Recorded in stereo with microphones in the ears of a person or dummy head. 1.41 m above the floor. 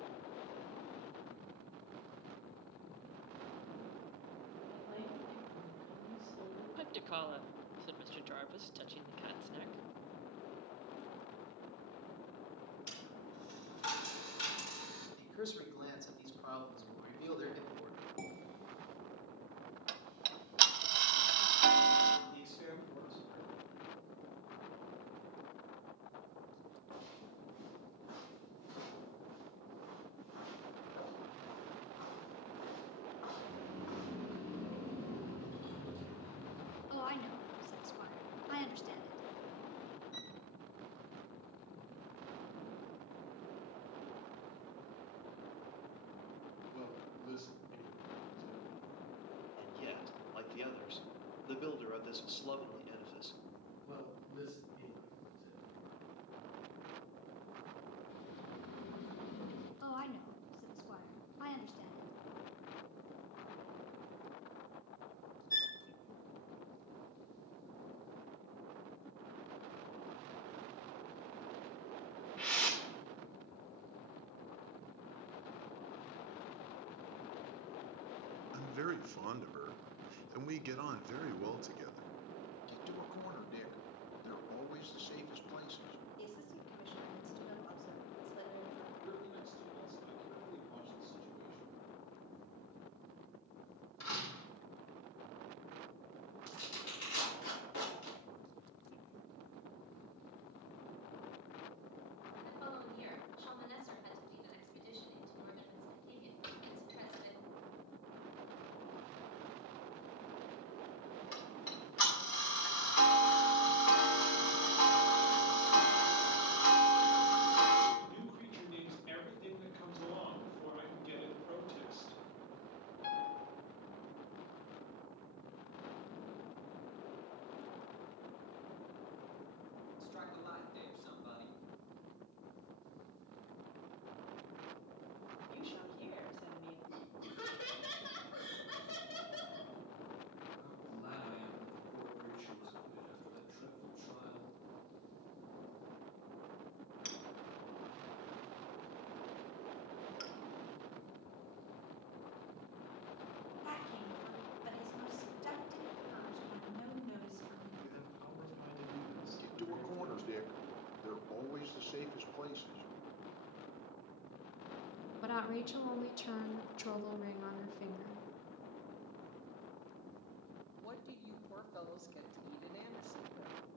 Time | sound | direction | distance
4.7 | a woman speaking | 30° left (ahead or behind) | 5 m
6.8 | a woman speaking | 35° right (ahead or behind) | 0.5 m
12.9 | a dropped coin | 50° left (ahead or behind) | 3.5 m
15.2 | a man speaking | 70° left (ahead or behind) | 2 m
18.2 | dishes clattering | 50° left (ahead or behind) | 2 m
19.9 | ticking | 40° right (ahead or behind) | 0.6 m
22.3 | a man speaking | 80° left | 3.5 m
26.9 | footsteps | 60° left (ahead or behind) | 4.5 m
33.4 | a sliding door | 25° left (ahead or behind) | 4 m
36.9 | a woman speaking | 70° left (ahead or behind) | 1.1 m
40.1 | a violin | 75° left (ahead or behind) | 2 m
46.7 | a man speaking | 55° left (ahead or behind) | 2.5 m
49.6 | a man speaking | 35° left (ahead or behind) | 1.2 m
53.8 | a man speaking | 30° left (ahead or behind) | 4 m
58.1 | a sliding door | 65° left (ahead or behind) | 0.8 m
59.8 | a woman speaking | 85° left | 0.6 m
65.5 | a violin | 50° left (ahead or behind) | 3 m
72.4 | a whoosh | centre (ahead or behind) | 1.6 m
78.5 | a man speaking | 60° right (ahead or behind) | 0.5 m
82.7 | a man speaking | 70° left (ahead or behind) | 1.0 m
86.2 | a woman speaking | 20° left (ahead or behind) | 1.8 m
89.0 | a man speaking | 50° left (ahead or behind) | 5.5 m
94.0 | a door slam | 80° left | 2.5 m
96.5 | tearing paper | 70° left (ahead or behind) | 5 m
102.4 | a woman speaking | 80° left | 6 m
106.4 | a squeak | 35° left (ahead or behind) | 3 m
111.3 | ticking | 55° left (ahead or behind) | 1.9 m
118.0 | a man speaking | 65° left (ahead or behind) | 6 m
123.0 | a piano | 50° left (ahead or behind) | 1.0 m
130.0 | a man speaking | 85° left | 4.5 m
135.5 | a woman speaking | 30° left (ahead or behind) | 2.5 m
136.9 | laughter | 60° left (ahead or behind) | 2.5 m
140.6 | a man speaking | 40° left (ahead or behind) | 2.5 m
147.1 | a clink | 35° left (ahead or behind) | 1.0 m
153.6 | a woman speaking | 70° left (ahead or behind) | 4.5 m
157.8 | a man speaking | 85° left | 1.4 m
159.4 | a man speaking | 20° left (ahead or behind) | 0.9 m
165.2 | a woman speaking | 65° left (ahead or behind) | 0.8 m
170.8 | a woman speaking | 10° left (ahead or behind) | 1.1 m